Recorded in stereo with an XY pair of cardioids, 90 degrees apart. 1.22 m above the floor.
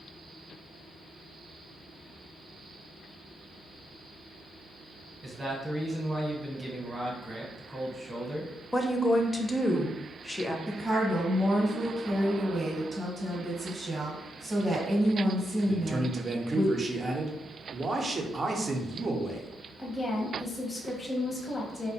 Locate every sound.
5.2 s a man speaking: 20° right, 0.9 m
8.7 s a woman speaking: 20° left, 0.5 m
10.7 s a woman speaking: 20° right, 0.9 m
15.7 s a man speaking: 40° right, 0.6 m
19.8 s a woman speaking: 30° left, 0.6 m